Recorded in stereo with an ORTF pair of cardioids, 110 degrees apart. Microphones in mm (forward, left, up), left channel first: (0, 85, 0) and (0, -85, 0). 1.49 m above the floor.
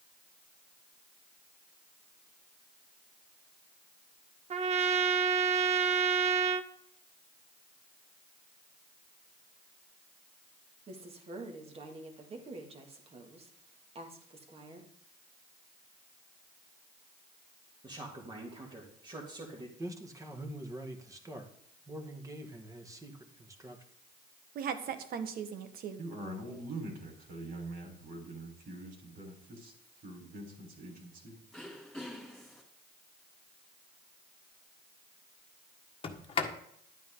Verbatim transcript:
"Missus Ferd is dining at the vicarage, I suppose?" asked the squire. The shock of my encounter short-circuited. Just as Calhoun was ready to start, Morgan gave him his secret instruction. "We had such fun choosing it, too." "You are an old lunatic," said a young man who had been refused benefits through Vincent's agency.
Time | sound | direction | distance
4.5 | a trumpet | 40° right | 0.9 m
10.9 | a woman speaking | 35° right | 2.5 m
17.8 | a man speaking | 25° right | 2.5 m
19.8 | a man speaking | 20° right | 2.0 m
24.6 | a woman speaking | 60° right | 1.5 m
26.0 | a man speaking | 60° right | 4.5 m
31.5 | throat clearing | straight ahead | 3 m
36.0 | a sliding door | 30° left | 1.4 m